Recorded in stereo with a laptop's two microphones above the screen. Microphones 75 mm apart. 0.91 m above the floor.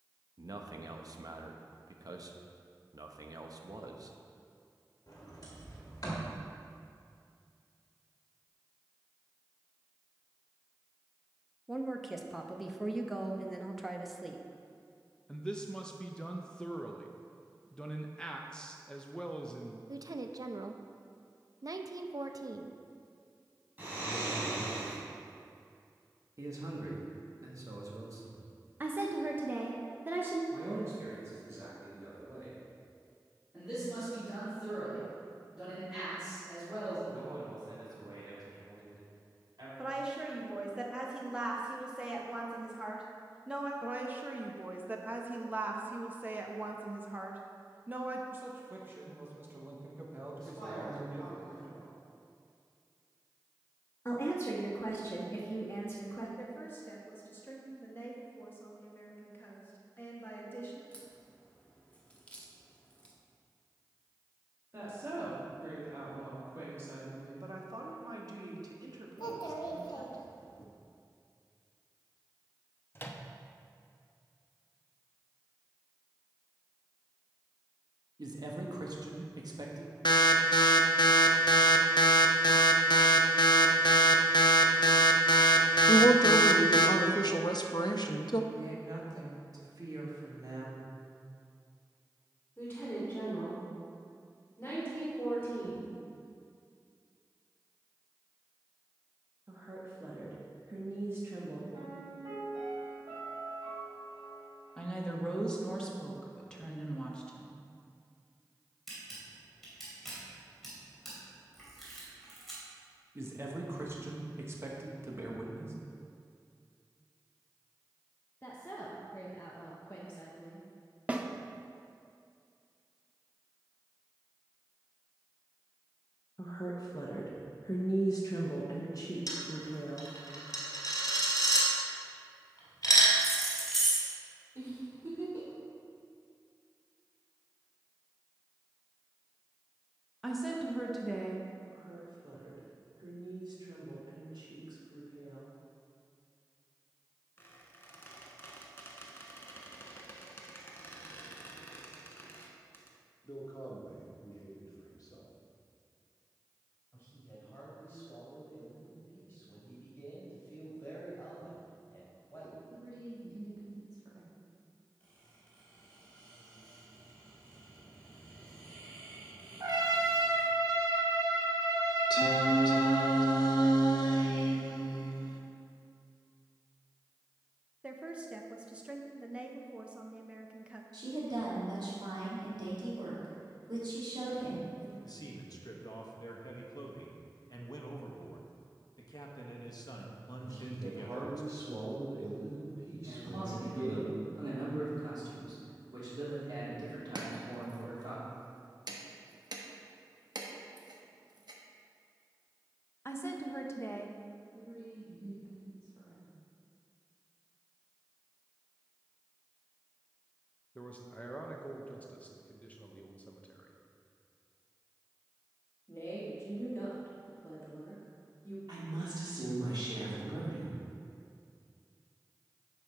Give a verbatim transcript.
Nothing else mattered, because nothing else was. One more kiss, Papa, before you go, and then I'll try to sleep. And this must be done thoroughly. Done in acts as well as in... Lieutenant General, nineteen fourteen. He is hungry, and so is Wilson. I said to her today that I should... My own experience is exactly the other way. And this must be done thoroughly. Done in acts as well as... No one will send us away empty-handed. But I assure you, boys, that as he laughs, he will say at once in his heart... No, I... But I assure you, boys, that as he laughs, he will say at once in his heart... No, I... Such fiction was Mister Lincoln compelled to desire. I'll answer your question if you answer the question. The first step was to strengthen the naval force on the American coast, and by addition... That's so, great outlaw quaked suddenly, but I thought it my duty to interpose. Is every Christian expected? We worked over with the artificial respiration until we had nothing to fear from them. Lieutenant General, nineteen fourteen. Her heart fluttered, her knees trembled. I neither rose nor spoke, but turned and watched him. Is every Christian expected to bear witness? That's so, brave outlaw, quite excitedly. Her heart fluttered, her knees trembled, and her cheeks grew pale. I said to her today, her knees trembled and her cheeks grew pale. Bill Conway behaved for himself. He had hardly swallowed a little piece when he began to feel very hungry and quite... Breathe independence forever. Their first step was to strengthen the naval force on the American coast. She had done much fine and dainty work, which she showed him. The seamen stripped off their heavy clothing and went overboard. The captain and his son plunged in together. Hardly swallowed a little piece. And closet below hung a number of costumes, which Lilith had at different times worn for her father. I said to her today, liberty and independence forever. There was ironical justice in the condition of the old cemetery. Nay, but you knew not, the pledge runner. You I must assume my share of the burden.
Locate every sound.
0.4 s a man speaking: 55° right (ahead or behind), 0.8 m
5.1 s a sliding door: 50° left (ahead or behind), 1.8 m
11.7 s a woman speaking: centre (ahead or behind), 0.8 m
15.3 s a man speaking: 10° left (ahead or behind), 0.5 m
19.9 s a woman speaking: 55° right (ahead or behind), 0.6 m
23.8 s snoring: 25° right (ahead or behind), 3 m
26.4 s a man speaking: 45° right (ahead or behind), 1.6 m
28.8 s a woman speaking: 25° right (ahead or behind), 0.7 m
30.5 s a man speaking: 40° right (ahead or behind), 1.3 m
33.5 s a man speaking: 10° right (ahead or behind), 2.5 m
37.1 s a man speaking: 65° right (ahead or behind), 3 m
39.8 s a woman speaking: 15° right (ahead or behind), 1.0 m
43.8 s a woman speaking: 25° right (ahead or behind), 0.6 m
48.3 s a man speaking: 30° right (ahead or behind), 1.1 m
50.4 s a man speaking: 10° left (ahead or behind), 3.5 m
54.0 s a woman speaking: 30° left (ahead or behind), 1.5 m
56.4 s a woman speaking: 30° left (ahead or behind), 1.1 m
60.9 s a crack: 15° left (ahead or behind), 0.9 m
64.7 s a woman speaking: 35° right (ahead or behind), 2 m
67.4 s a woman speaking: 60° right (ahead or behind), 1.4 m
69.2 s a child speaking: 65° left (ahead or behind), 1.1 m
73.0 s a microwave: 30° left (ahead or behind), 0.8 m
78.2 s a man speaking: 65° right (ahead or behind), 1.0 m
80.0 s an alarm: 85° left, 0.7 m
85.9 s a woman speaking: 70° left (ahead or behind), 0.7 m
88.5 s a woman speaking: 55° right (ahead or behind), 1.9 m
92.6 s a woman speaking: 30° left (ahead or behind), 2.5 m
99.5 s a woman speaking: 30° right (ahead or behind), 1.5 m
101.7 s a piano: 75° right (ahead or behind), 3.5 m
104.8 s a woman speaking: 15° left (ahead or behind), 1.7 m
108.9 s a camera shutter: centre (ahead or behind), 2.5 m
113.2 s a man speaking: 35° right (ahead or behind), 1.0 m
118.4 s a woman speaking: 30° left (ahead or behind), 0.8 m
121.1 s a snare drum: 20° right (ahead or behind), 0.8 m
126.4 s a woman speaking: 50° left (ahead or behind), 0.9 m
129.3 s a dropped coin: 50° left (ahead or behind), 1.7 m
133.2 s keys jangling: 5° left (ahead or behind), 2.5 m
134.6 s a giggle: 35° right (ahead or behind), 3 m
140.2 s a woman speaking: centre (ahead or behind), 0.6 m
141.7 s a woman speaking: 80° right, 2 m
147.4 s a squeak: 30° left (ahead or behind), 1.0 m
153.2 s a man speaking: 55° left (ahead or behind), 1.4 m
156.9 s a man speaking: 25° left (ahead or behind), 3.5 m
162.7 s a woman speaking: 55° right (ahead or behind), 1.4 m
165.0 s a squeak: 20° left (ahead or behind), 2.5 m
169.6 s a trumpet: 60° right (ahead or behind), 1.6 m
172.1 s singing: 70° left (ahead or behind), 0.8 m
177.8 s a woman speaking: 15° right (ahead or behind), 0.7 m
180.9 s a woman speaking: 70° right (ahead or behind), 2.5 m
185.0 s a man speaking: 60° left (ahead or behind), 1.0 m
190.4 s a man speaking: 45° right (ahead or behind), 3 m
193.0 s a man speaking: 70° right (ahead or behind), 3 m
197.2 s chopping: 70° right (ahead or behind), 0.9 m
203.1 s a woman speaking: 35° left (ahead or behind), 0.8 m
204.5 s a woman speaking: 40° right (ahead or behind), 1.2 m
210.8 s a man speaking: 20° left (ahead or behind), 0.7 m
215.9 s a woman speaking: 40° left (ahead or behind), 1.7 m
218.7 s a woman speaking: 75° right (ahead or behind), 3 m